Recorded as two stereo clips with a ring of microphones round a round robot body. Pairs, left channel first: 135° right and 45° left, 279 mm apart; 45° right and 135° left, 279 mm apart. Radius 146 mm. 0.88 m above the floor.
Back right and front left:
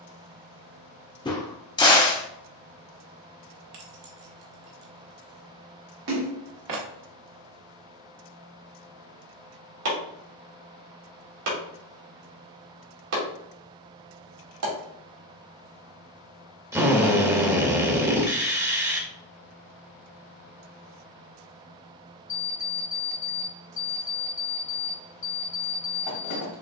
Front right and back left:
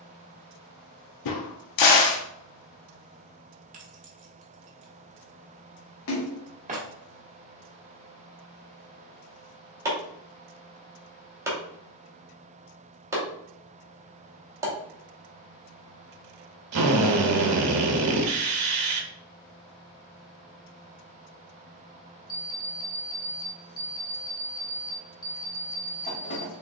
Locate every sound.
1.2 s a crack: 60° right, 0.9 m
3.7 s keys jangling: 70° left, 1.2 m
6.1 s a splash: straight ahead, 1.3 m
9.8 s chopping: 55° left, 2.5 m
16.7 s a drill: 125° left, 1.0 m
22.3 s an alarm clock: 105° right, 2.5 m